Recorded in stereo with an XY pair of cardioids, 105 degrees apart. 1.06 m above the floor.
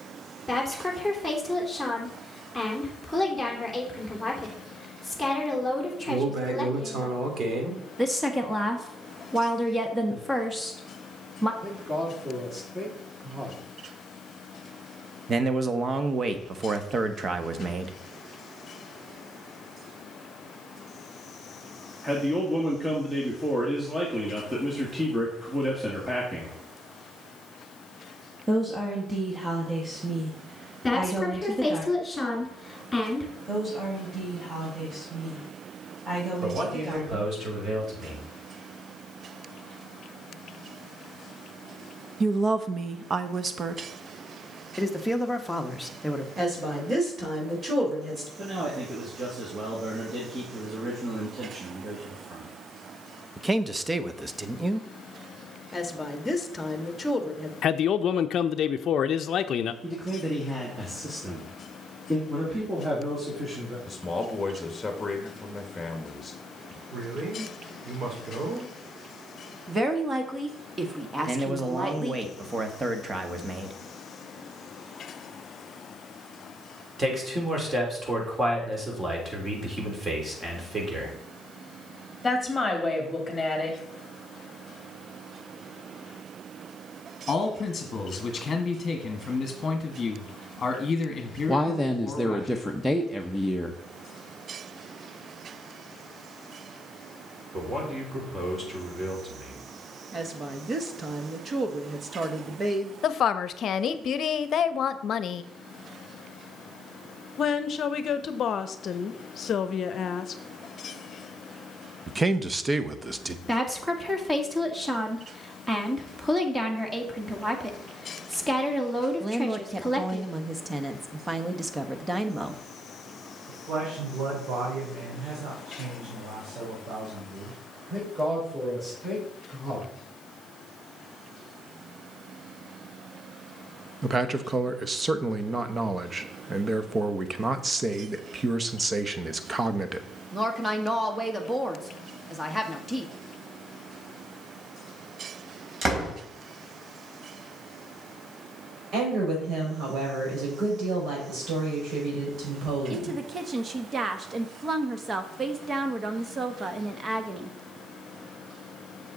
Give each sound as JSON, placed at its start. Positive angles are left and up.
{"t": 0.5, "sound": "a woman speaking", "azimuth_deg": -5, "distance_m": 3.0}
{"t": 6.1, "sound": "a man speaking", "azimuth_deg": -50, "distance_m": 2.5}
{"t": 8.0, "sound": "a woman speaking", "azimuth_deg": -10, "distance_m": 1.3}
{"t": 11.6, "sound": "a man speaking", "azimuth_deg": -15, "distance_m": 3.0}
{"t": 15.3, "sound": "a man speaking", "azimuth_deg": -40, "distance_m": 1.1}
{"t": 22.0, "sound": "a man speaking", "azimuth_deg": -10, "distance_m": 1.8}
{"t": 28.5, "sound": "a woman speaking", "azimuth_deg": -20, "distance_m": 1.7}
{"t": 30.8, "sound": "a woman speaking", "azimuth_deg": 20, "distance_m": 3.5}
{"t": 33.5, "sound": "a woman speaking", "azimuth_deg": -25, "distance_m": 5.5}
{"t": 36.4, "sound": "a man speaking", "azimuth_deg": -45, "distance_m": 5.0}
{"t": 42.2, "sound": "a woman speaking", "azimuth_deg": -40, "distance_m": 1.0}
{"t": 44.8, "sound": "a man speaking", "azimuth_deg": 5, "distance_m": 1.2}
{"t": 46.4, "sound": "a woman speaking", "azimuth_deg": -35, "distance_m": 3.5}
{"t": 48.4, "sound": "a man speaking", "azimuth_deg": -40, "distance_m": 2.5}
{"t": 53.4, "sound": "a man speaking", "azimuth_deg": -15, "distance_m": 0.8}
{"t": 55.7, "sound": "a woman speaking", "azimuth_deg": 15, "distance_m": 1.5}
{"t": 57.6, "sound": "a man speaking", "azimuth_deg": 60, "distance_m": 0.5}
{"t": 59.8, "sound": "a man speaking", "azimuth_deg": -10, "distance_m": 1.8}
{"t": 62.3, "sound": "a man speaking", "azimuth_deg": -25, "distance_m": 3.0}
{"t": 63.9, "sound": "a man speaking", "azimuth_deg": 15, "distance_m": 1.6}
{"t": 66.9, "sound": "a man speaking", "azimuth_deg": -55, "distance_m": 3.0}
{"t": 69.7, "sound": "a woman speaking", "azimuth_deg": -20, "distance_m": 1.6}
{"t": 71.2, "sound": "a man speaking", "azimuth_deg": -30, "distance_m": 1.4}
{"t": 77.0, "sound": "a man speaking", "azimuth_deg": -25, "distance_m": 3.0}
{"t": 82.2, "sound": "a woman speaking", "azimuth_deg": 15, "distance_m": 3.0}
{"t": 87.3, "sound": "a man speaking", "azimuth_deg": 35, "distance_m": 1.6}
{"t": 91.5, "sound": "a woman speaking", "azimuth_deg": 0, "distance_m": 0.8}
{"t": 97.5, "sound": "a man speaking", "azimuth_deg": -25, "distance_m": 3.5}
{"t": 100.1, "sound": "a woman speaking", "azimuth_deg": -35, "distance_m": 1.5}
{"t": 103.0, "sound": "a woman speaking", "azimuth_deg": 55, "distance_m": 0.8}
{"t": 107.4, "sound": "a woman speaking", "azimuth_deg": 55, "distance_m": 0.7}
{"t": 112.1, "sound": "a man speaking", "azimuth_deg": -20, "distance_m": 0.8}
{"t": 113.5, "sound": "a woman speaking", "azimuth_deg": -5, "distance_m": 1.7}
{"t": 119.2, "sound": "a woman speaking", "azimuth_deg": -20, "distance_m": 1.1}
{"t": 123.5, "sound": "a man speaking", "azimuth_deg": -70, "distance_m": 3.5}
{"t": 127.9, "sound": "a man speaking", "azimuth_deg": -15, "distance_m": 4.5}
{"t": 134.0, "sound": "a man speaking", "azimuth_deg": -30, "distance_m": 0.9}
{"t": 140.3, "sound": "a woman speaking", "azimuth_deg": -10, "distance_m": 1.5}
{"t": 145.8, "sound": "a door slam", "azimuth_deg": -35, "distance_m": 3.5}
{"t": 148.9, "sound": "a woman speaking", "azimuth_deg": -70, "distance_m": 5.0}
{"t": 152.9, "sound": "a woman speaking", "azimuth_deg": -35, "distance_m": 1.2}